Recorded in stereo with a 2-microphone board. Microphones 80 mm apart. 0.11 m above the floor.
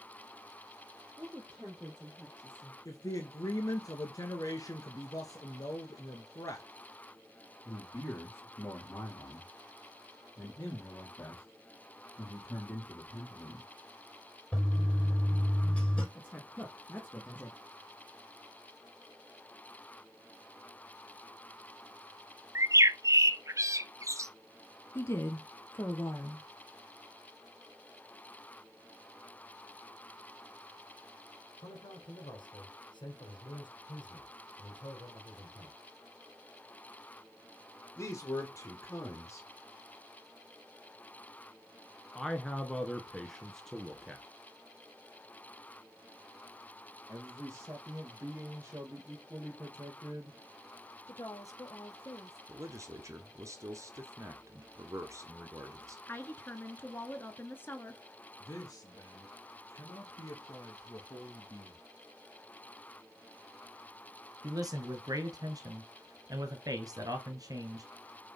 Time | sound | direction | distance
1.2 | a woman speaking | 30° right (ahead or behind) | 2 m
2.9 | a man speaking | 40° left (ahead or behind) | 2 m
7.7 | a man speaking | 30° left (ahead or behind) | 3.5 m
14.5 | a toilet flushing | 15° left (ahead or behind) | 4.5 m
16.1 | a woman speaking | 15° left (ahead or behind) | 2 m
22.6 | a bird | 40° right (ahead or behind) | 0.6 m
24.9 | a woman speaking | 30° left (ahead or behind) | 2.5 m
31.6 | a man speaking | 60° left (ahead or behind) | 4.5 m
38.0 | a man speaking | 30° left (ahead or behind) | 2.5 m
42.1 | a man speaking | 5° left (ahead or behind) | 1.1 m
47.1 | a man speaking | 30° right (ahead or behind) | 2.5 m
51.1 | a woman speaking | 40° left (ahead or behind) | 2.5 m
52.5 | a man speaking | 40° right (ahead or behind) | 1.8 m
56.1 | a woman speaking | 25° left (ahead or behind) | 1.4 m
58.4 | a man speaking | 35° left (ahead or behind) | 2 m
64.4 | a man speaking | 45° right (ahead or behind) | 2 m